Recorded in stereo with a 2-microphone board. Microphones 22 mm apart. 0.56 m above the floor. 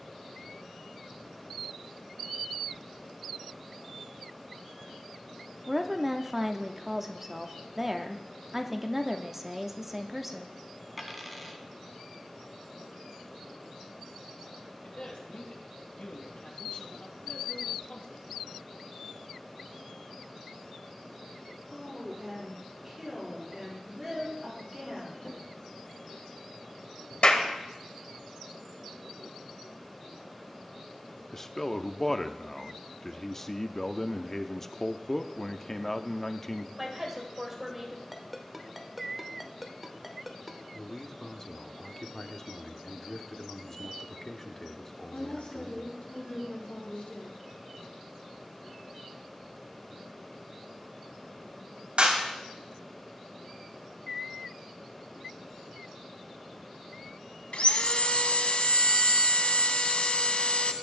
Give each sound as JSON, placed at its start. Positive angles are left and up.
{"t": 5.7, "sound": "a woman speaking", "side_deg": -15, "distance_m": 0.8}
{"t": 11.0, "sound": "a dropped coin", "side_deg": 5, "distance_m": 1.4}
{"t": 14.8, "sound": "a man speaking", "side_deg": 60, "distance_m": 5.0}
{"t": 21.7, "sound": "a woman speaking", "side_deg": -15, "distance_m": 7.0}
{"t": 25.2, "sound": "a drawer", "side_deg": 85, "distance_m": 5.0}
{"t": 27.2, "sound": "a clap", "side_deg": 55, "distance_m": 1.5}
{"t": 31.3, "sound": "a man speaking", "side_deg": 10, "distance_m": 0.6}
{"t": 36.8, "sound": "a woman speaking", "side_deg": -10, "distance_m": 3.0}
{"t": 38.1, "sound": "a ringtone", "side_deg": -5, "distance_m": 1.2}
{"t": 40.7, "sound": "a man speaking", "side_deg": 15, "distance_m": 1.1}
{"t": 45.1, "sound": "a woman speaking", "side_deg": 80, "distance_m": 7.0}
{"t": 52.0, "sound": "a clap", "side_deg": -70, "distance_m": 2.5}
{"t": 57.5, "sound": "sawing", "side_deg": 70, "distance_m": 0.9}